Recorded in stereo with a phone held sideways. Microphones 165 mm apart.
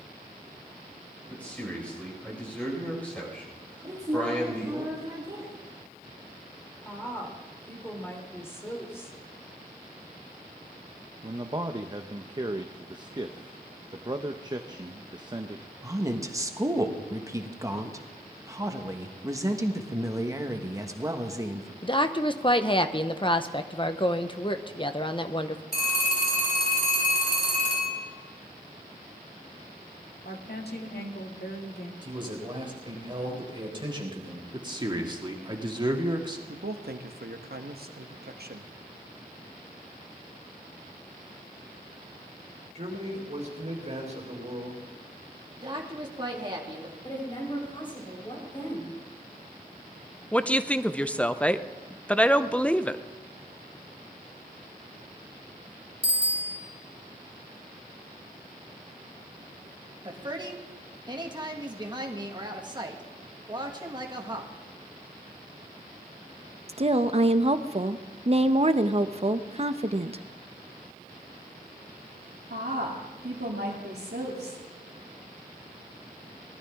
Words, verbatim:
But seriously, I deserve your exception, for I am the only... Ah, people might be silly. When the body had been carried to the skiff, the brother Chechen descended. On into school, repeated Gaunt, haughtily, resenting the familiarity as well as the... The doctor was quite happy in the prospect of our going to work together on that wonderful... Our panting angled very again. He was at last compelled to pay attention to them. But seriously, I deserve your... Ex we both thank you for your kindness and protection. Germany was in advance of the world. The doctor was quite happy. But if men were possible, what then? What do you think of yourself, eh? But I don't believe it. But Ferdy, anytime he's behind me or out of sight, watch him like a hawk. Still, I am hopeful, nay, more than hopeful, confident. Ah, people might be sylphs.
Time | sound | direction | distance
1.3 | a man speaking | 10° left (ahead or behind) | 6.5 m
3.8 | a woman speaking | 25° right (ahead or behind) | 4 m
6.8 | a woman speaking | 15° left (ahead or behind) | 3 m
11.2 | a man speaking | 25° right (ahead or behind) | 0.7 m
15.8 | a woman speaking | 20° right (ahead or behind) | 1.3 m
21.8 | a woman speaking | 30° left (ahead or behind) | 0.8 m
25.7 | a phone ringing | 70° left (ahead or behind) | 5.5 m
30.2 | a woman speaking | 80° left | 2 m
32.0 | a man speaking | 30° right (ahead or behind) | 4 m
34.5 | a man speaking | 30° right (ahead or behind) | 1.9 m
36.5 | a man speaking | 75° right (ahead or behind) | 1.2 m
42.8 | a man speaking | 45° right (ahead or behind) | 4 m
45.6 | a woman speaking | 30° right (ahead or behind) | 2.5 m
47.0 | a woman speaking | 30° left (ahead or behind) | 6.5 m
50.3 | a woman speaking | 5° left (ahead or behind) | 0.6 m
56.0 | a bicycle bell | 35° right (ahead or behind) | 2.5 m
60.0 | a woman speaking | 25° right (ahead or behind) | 1.6 m
66.7 | a woman speaking | 40° right (ahead or behind) | 0.7 m
72.5 | a woman speaking | 80° right | 2.5 m